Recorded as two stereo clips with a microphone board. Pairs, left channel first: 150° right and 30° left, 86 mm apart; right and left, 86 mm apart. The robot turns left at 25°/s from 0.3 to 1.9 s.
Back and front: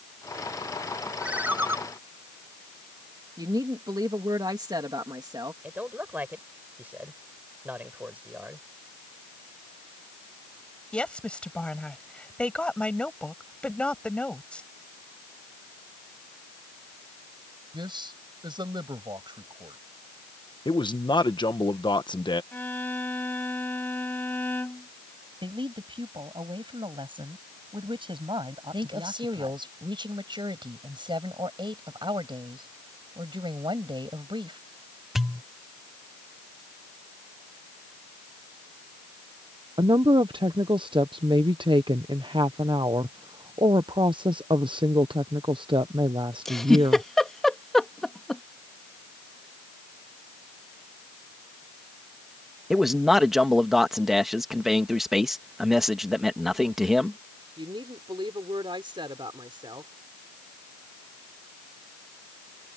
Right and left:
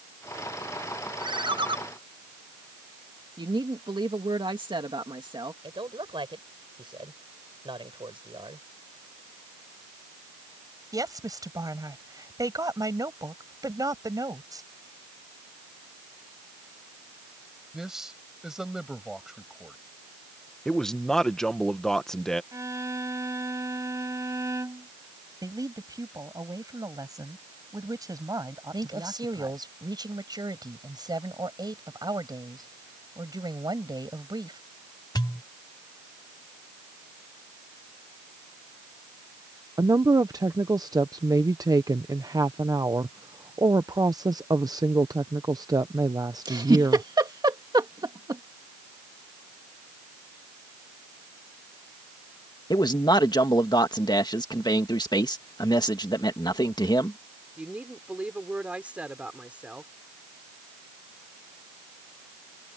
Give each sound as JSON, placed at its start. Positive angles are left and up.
{"t": 1.2, "sound": "a ringtone", "azimuth_deg": 105}
{"t": 3.4, "sound": "a woman speaking", "azimuth_deg": 70}
{"t": 5.6, "sound": "a man speaking", "azimuth_deg": 100}
{"t": 10.9, "sound": "a woman speaking", "azimuth_deg": 135}
{"t": 17.7, "sound": "a man speaking", "azimuth_deg": 5}
{"t": 20.6, "sound": "a man speaking", "azimuth_deg": -175}
{"t": 22.5, "sound": "a violin", "azimuth_deg": 140}
{"t": 25.4, "sound": "a man speaking", "azimuth_deg": 45}
{"t": 28.7, "sound": "a woman speaking", "azimuth_deg": 55}
{"t": 35.1, "sound": "a pop", "azimuth_deg": -55}
{"t": 39.8, "sound": "a woman speaking", "azimuth_deg": 45}
{"t": 46.5, "sound": "a giggle", "azimuth_deg": 125}
{"t": 52.7, "sound": "a man speaking", "azimuth_deg": -55}
{"t": 57.6, "sound": "a woman speaking", "azimuth_deg": 15}